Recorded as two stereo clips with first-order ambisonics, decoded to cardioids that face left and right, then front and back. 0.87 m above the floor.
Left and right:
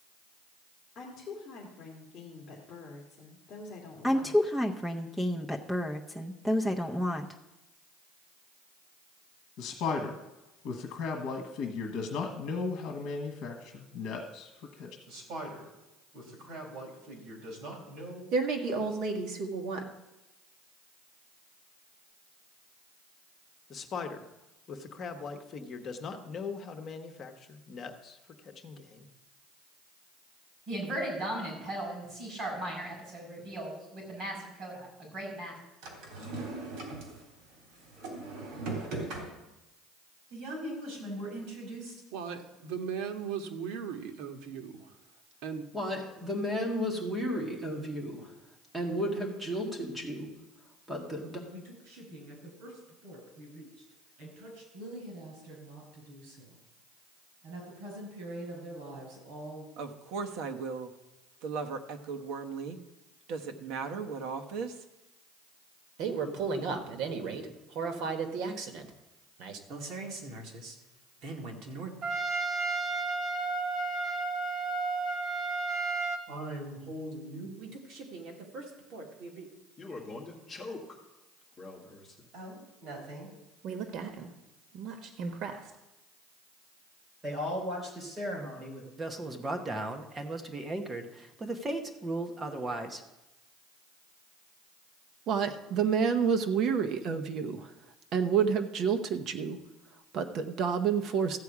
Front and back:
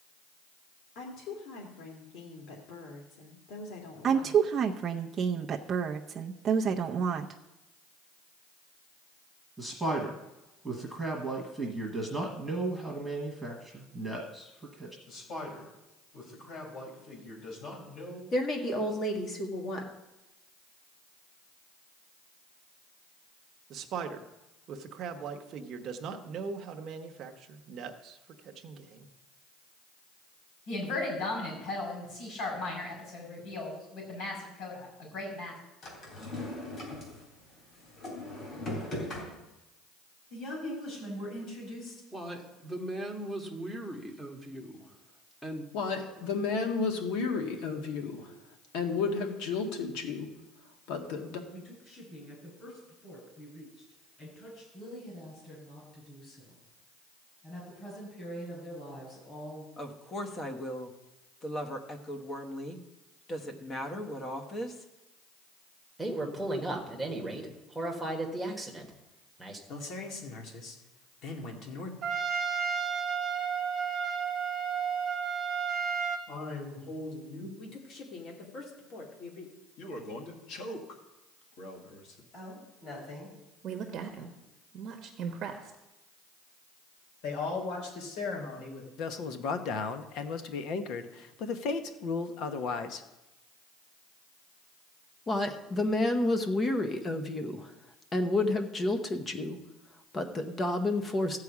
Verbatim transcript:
I'm too high for any game but birds, and those I don't want. I'm too high for any game but birds, and those I don't want. The spider, with the crab-like figure, does not know how to manufacture nets for catching. The spider, with the crab-like figure, does not know... There may be old ladies who will want... The spider, with the crab-like figure, does not know how to manufacture nets for catching game. The inverted dominant pedal in the C-sharp minor episode reveals, with the massive coda, a great math. The young Englishmen were introduced. Why, the man was weary of you, and why, the man was weary of you, and would have jilted you, but the... We took shipping at the first port we reached, and touched... Lily had asked her not to do so. And at the present period of their lives, all... Of course I will, the lover echoed warmly. Does it matter what office? They were pulling up, at any rate, horrified at the accident. And I... Belisarius and Narcissus then went to North... I'm holding you. We took shipping at the first port we reached. You are going to choke, growled Ursa. Oh, nothing. We looked at him, much impressed. They all watched the ceremony with the vessel was brought down and was to be anchored, but the fates ruled otherwise. Why, the man was weary of you, and would have jilted you, but the Dobbin forced...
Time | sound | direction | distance
0.9 | a woman speaking | 25° left | 2 m
4.0 | a woman speaking | 175° right | 0.5 m
9.6 | a man speaking | 90° left | 1.3 m
15.1 | a man speaking | 45° right | 4 m
18.3 | a woman speaking | 55° right | 1.9 m
23.7 | a man speaking | 140° left | 0.9 m
30.7 | a woman speaking | 30° right | 6.5 m
35.8 | a drawer | 55° right | 3.5 m
40.3 | a woman speaking | 50° right | 5.5 m
42.1 | a woman speaking | 90° right | 1.2 m
45.7 | a woman speaking | straight ahead | 1.9 m
51.5 | a woman speaking | 60° right | 7.5 m
54.7 | a woman speaking | 70° right | 6.5 m
59.8 | a woman speaking | 65° right | 1.1 m
66.0 | a man speaking | 90° right | 1.5 m
69.7 | a man speaking | 45° right | 2 m
72.0 | a trumpet | 135° right | 1.2 m
76.3 | a man speaking | 45° right | 3.5 m
77.6 | a woman speaking | 45° right | 2.5 m
79.8 | a man speaking | 20° left | 1.8 m
82.3 | a man speaking | 50° right | 4.5 m
83.6 | a woman speaking | 125° right | 0.9 m
87.2 | a man speaking | 15° right | 3.5 m
89.0 | a man speaking | 15° right | 1.0 m
95.3 | a woman speaking | 65° right | 0.8 m